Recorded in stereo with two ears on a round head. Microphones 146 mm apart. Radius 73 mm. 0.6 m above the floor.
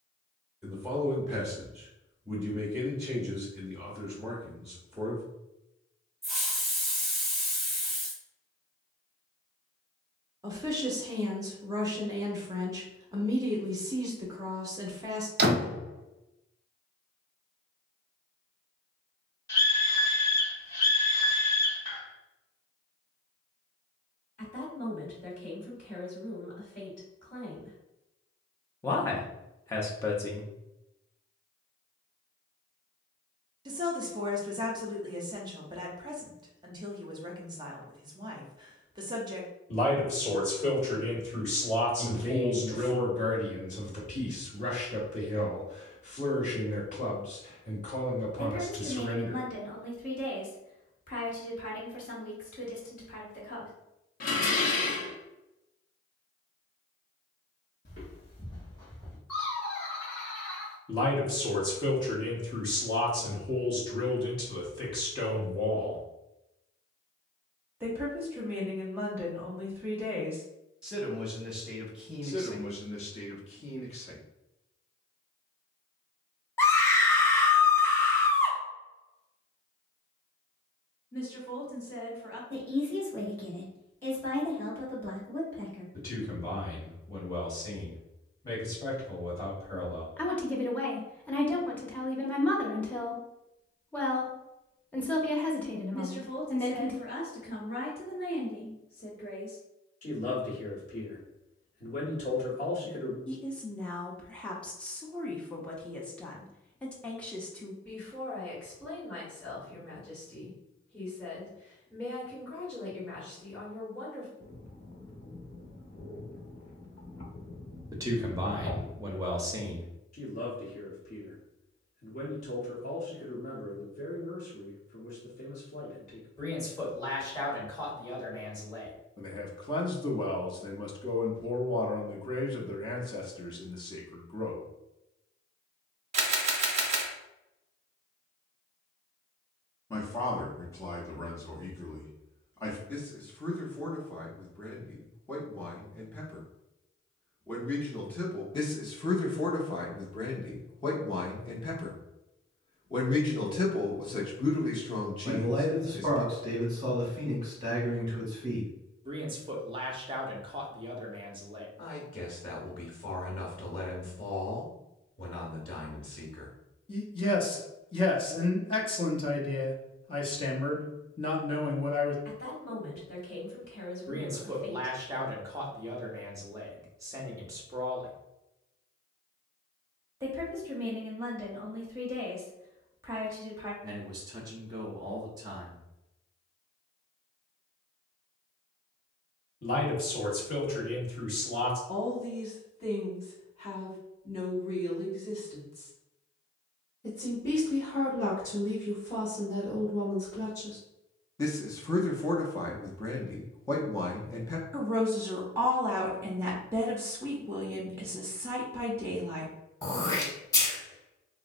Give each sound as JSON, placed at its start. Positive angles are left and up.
{"t": 0.6, "sound": "a man speaking", "side_deg": -5, "distance_m": 0.9}
{"t": 6.2, "sound": "a hiss", "side_deg": 0, "distance_m": 0.6}
{"t": 10.4, "sound": "a woman speaking", "side_deg": -20, "distance_m": 0.7}
{"t": 15.4, "sound": "a door slam", "side_deg": -60, "distance_m": 0.6}
{"t": 19.5, "sound": "a scream", "side_deg": 20, "distance_m": 1.7}
{"t": 24.4, "sound": "a woman speaking", "side_deg": 40, "distance_m": 1.4}
{"t": 28.8, "sound": "a man speaking", "side_deg": 15, "distance_m": 0.6}
{"t": 33.6, "sound": "a woman speaking", "side_deg": -25, "distance_m": 0.6}
{"t": 39.7, "sound": "a man speaking", "side_deg": 40, "distance_m": 1.6}
{"t": 42.0, "sound": "a man speaking", "side_deg": 45, "distance_m": 1.8}
{"t": 48.4, "sound": "a woman speaking", "side_deg": 50, "distance_m": 1.2}
{"t": 54.2, "sound": "dishes clattering", "side_deg": 50, "distance_m": 0.6}
{"t": 57.9, "sound": "footsteps", "side_deg": 45, "distance_m": 1.0}
{"t": 59.3, "sound": "laughter", "side_deg": 5, "distance_m": 1.7}
{"t": 60.9, "sound": "a man speaking", "side_deg": 25, "distance_m": 1.0}
{"t": 67.8, "sound": "a woman speaking", "side_deg": -10, "distance_m": 1.0}
{"t": 70.8, "sound": "a man speaking", "side_deg": -5, "distance_m": 0.8}
{"t": 72.2, "sound": "a man speaking", "side_deg": 40, "distance_m": 0.8}
{"t": 76.6, "sound": "a scream", "side_deg": 15, "distance_m": 0.6}
{"t": 81.1, "sound": "a woman speaking", "side_deg": 15, "distance_m": 0.9}
{"t": 82.5, "sound": "a woman speaking", "side_deg": 15, "distance_m": 1.2}
{"t": 85.9, "sound": "a man speaking", "side_deg": 20, "distance_m": 1.8}
{"t": 90.2, "sound": "a woman speaking", "side_deg": 10, "distance_m": 0.7}
{"t": 95.9, "sound": "a woman speaking", "side_deg": 40, "distance_m": 1.1}
{"t": 100.0, "sound": "a man speaking", "side_deg": 45, "distance_m": 1.0}
{"t": 103.3, "sound": "a woman speaking", "side_deg": 5, "distance_m": 0.6}
{"t": 107.8, "sound": "a woman speaking", "side_deg": 5, "distance_m": 1.7}
{"t": 114.4, "sound": "breathing", "side_deg": 30, "distance_m": 0.8}
{"t": 117.9, "sound": "a man speaking", "side_deg": -20, "distance_m": 0.6}
{"t": 120.1, "sound": "a man speaking", "side_deg": 50, "distance_m": 0.9}
{"t": 126.4, "sound": "a man speaking", "side_deg": 20, "distance_m": 1.6}
{"t": 129.2, "sound": "a man speaking", "side_deg": 25, "distance_m": 0.6}
{"t": 136.1, "sound": "a camera shutter", "side_deg": -40, "distance_m": 0.6}
{"t": 139.9, "sound": "a man speaking", "side_deg": 15, "distance_m": 0.8}
{"t": 142.9, "sound": "a man speaking", "side_deg": 10, "distance_m": 0.8}
{"t": 148.5, "sound": "a man speaking", "side_deg": 25, "distance_m": 0.8}
{"t": 155.2, "sound": "a man speaking", "side_deg": -25, "distance_m": 1.2}
{"t": 159.1, "sound": "a man speaking", "side_deg": -30, "distance_m": 0.6}
{"t": 161.8, "sound": "a man speaking", "side_deg": 35, "distance_m": 1.1}
{"t": 166.9, "sound": "a man speaking", "side_deg": 30, "distance_m": 0.7}
{"t": 172.2, "sound": "a woman speaking", "side_deg": 55, "distance_m": 1.7}
{"t": 174.1, "sound": "a man speaking", "side_deg": -20, "distance_m": 0.7}
{"t": 180.2, "sound": "a woman speaking", "side_deg": -15, "distance_m": 0.9}
{"t": 183.8, "sound": "a man speaking", "side_deg": -20, "distance_m": 0.6}
{"t": 189.6, "sound": "a man speaking", "side_deg": 55, "distance_m": 1.2}
{"t": 191.9, "sound": "a woman speaking", "side_deg": 35, "distance_m": 1.3}
{"t": 197.0, "sound": "a woman speaking", "side_deg": 20, "distance_m": 1.1}
{"t": 201.4, "sound": "a man speaking", "side_deg": 20, "distance_m": 0.6}
{"t": 204.7, "sound": "a woman speaking", "side_deg": -15, "distance_m": 0.6}
{"t": 209.8, "sound": "throat clearing", "side_deg": 20, "distance_m": 0.7}